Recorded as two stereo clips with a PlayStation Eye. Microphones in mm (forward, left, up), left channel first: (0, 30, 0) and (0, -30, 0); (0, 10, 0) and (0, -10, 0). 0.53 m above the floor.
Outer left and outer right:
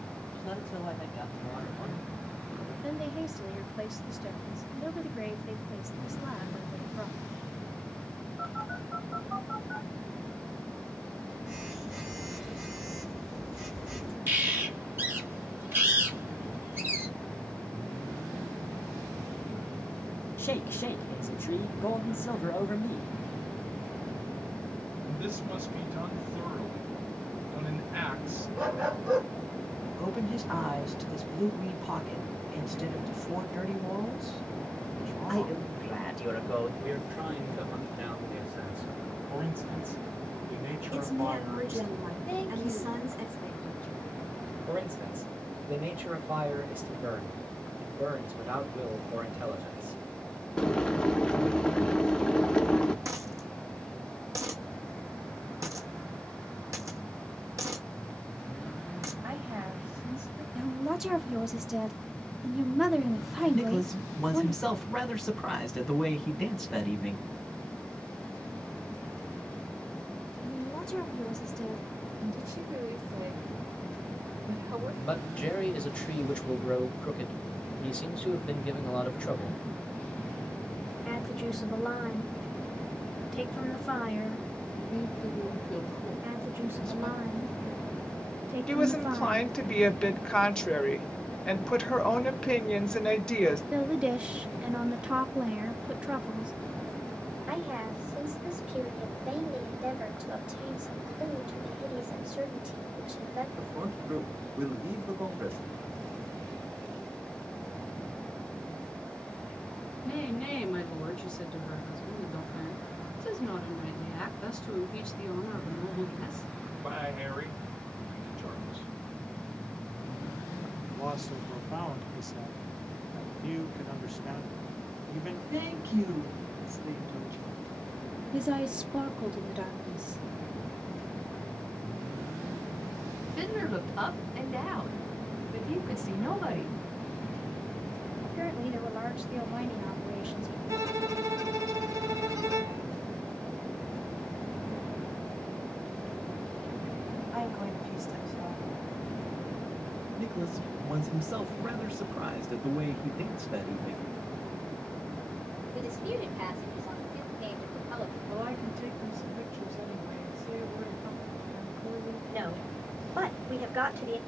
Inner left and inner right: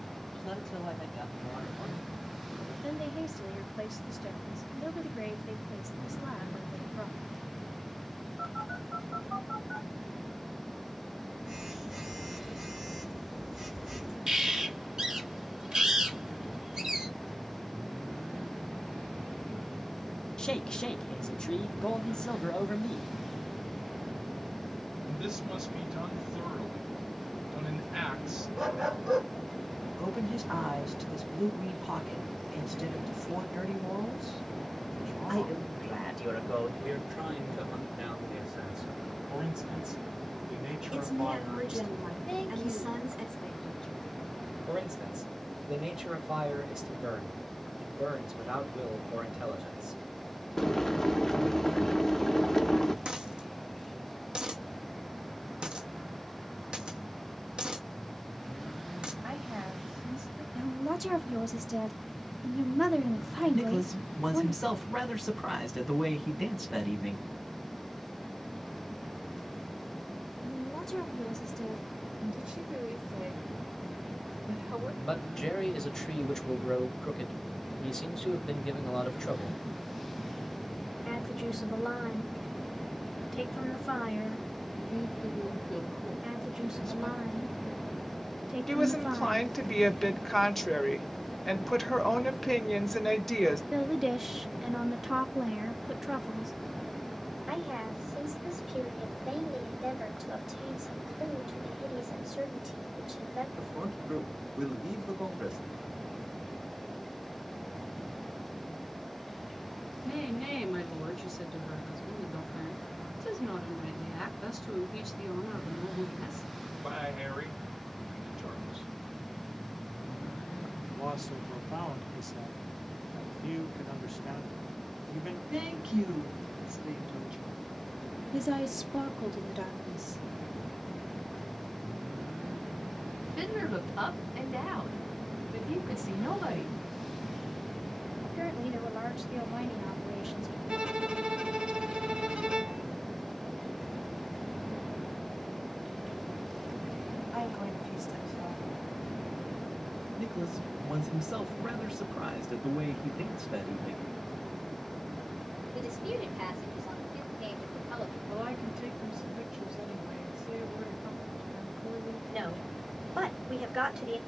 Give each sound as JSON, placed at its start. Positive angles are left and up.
{"t": 0.3, "sound": "a man speaking", "side_deg": 25, "distance_m": 0.8}
{"t": 2.8, "sound": "a woman speaking", "side_deg": -5, "distance_m": 0.8}
{"t": 8.4, "sound": "a phone buzzing", "side_deg": -10, "distance_m": 2.0}
{"t": 14.3, "sound": "a bird", "side_deg": -40, "distance_m": 3.0}
{"t": 20.4, "sound": "a man speaking", "side_deg": 40, "distance_m": 0.8}
{"t": 25.0, "sound": "a man speaking", "side_deg": -40, "distance_m": 2.5}
{"t": 28.6, "sound": "a dog barking", "side_deg": -20, "distance_m": 2.0}
{"t": 30.0, "sound": "a woman speaking", "side_deg": 0, "distance_m": 2.0}
{"t": 35.3, "sound": "a man speaking", "side_deg": 0, "distance_m": 1.2}
{"t": 36.8, "sound": "a man speaking", "side_deg": -30, "distance_m": 2.5}
{"t": 39.3, "sound": "a man speaking", "side_deg": -35, "distance_m": 2.5}
{"t": 40.9, "sound": "a woman speaking", "side_deg": -50, "distance_m": 2.0}
{"t": 42.3, "sound": "a woman speaking", "side_deg": 25, "distance_m": 0.9}
{"t": 44.7, "sound": "a man speaking", "side_deg": -30, "distance_m": 2.5}
{"t": 50.6, "sound": "boiling", "side_deg": 15, "distance_m": 0.6}
{"t": 53.0, "sound": "a dropped coin", "side_deg": -60, "distance_m": 1.0}
{"t": 59.2, "sound": "a woman speaking", "side_deg": -30, "distance_m": 2.5}
{"t": 60.5, "sound": "a woman speaking", "side_deg": -5, "distance_m": 0.6}
{"t": 63.5, "sound": "a man speaking", "side_deg": 0, "distance_m": 1.7}
{"t": 70.4, "sound": "a woman speaking", "side_deg": 15, "distance_m": 1.0}
{"t": 72.2, "sound": "a woman speaking", "side_deg": -60, "distance_m": 1.4}
{"t": 75.0, "sound": "a man speaking", "side_deg": 20, "distance_m": 1.1}
{"t": 81.0, "sound": "a woman speaking", "side_deg": 5, "distance_m": 1.4}
{"t": 84.8, "sound": "a woman speaking", "side_deg": 10, "distance_m": 0.8}
{"t": 86.2, "sound": "a woman speaking", "side_deg": -40, "distance_m": 1.4}
{"t": 88.7, "sound": "a woman speaking", "side_deg": 10, "distance_m": 0.8}
{"t": 93.7, "sound": "a woman speaking", "side_deg": -20, "distance_m": 0.6}
{"t": 97.5, "sound": "a woman speaking", "side_deg": -15, "distance_m": 2.5}
{"t": 103.6, "sound": "a man speaking", "side_deg": -40, "distance_m": 1.4}
{"t": 110.0, "sound": "a woman speaking", "side_deg": 15, "distance_m": 1.3}
{"t": 116.8, "sound": "a man speaking", "side_deg": -10, "distance_m": 2.0}
{"t": 120.9, "sound": "a man speaking", "side_deg": 5, "distance_m": 0.7}
{"t": 125.5, "sound": "a woman speaking", "side_deg": -50, "distance_m": 1.9}
{"t": 128.3, "sound": "a woman speaking", "side_deg": -15, "distance_m": 0.9}
{"t": 133.2, "sound": "a woman speaking", "side_deg": 5, "distance_m": 1.7}
{"t": 138.2, "sound": "a woman speaking", "side_deg": -20, "distance_m": 1.0}
{"t": 140.7, "sound": "a violin", "side_deg": -65, "distance_m": 0.7}
{"t": 147.3, "sound": "a woman speaking", "side_deg": -10, "distance_m": 2.5}
{"t": 150.2, "sound": "a man speaking", "side_deg": -30, "distance_m": 0.7}
{"t": 155.7, "sound": "a woman speaking", "side_deg": -30, "distance_m": 1.8}
{"t": 158.3, "sound": "a woman speaking", "side_deg": -45, "distance_m": 0.9}
{"t": 162.3, "sound": "a woman speaking", "side_deg": -40, "distance_m": 1.9}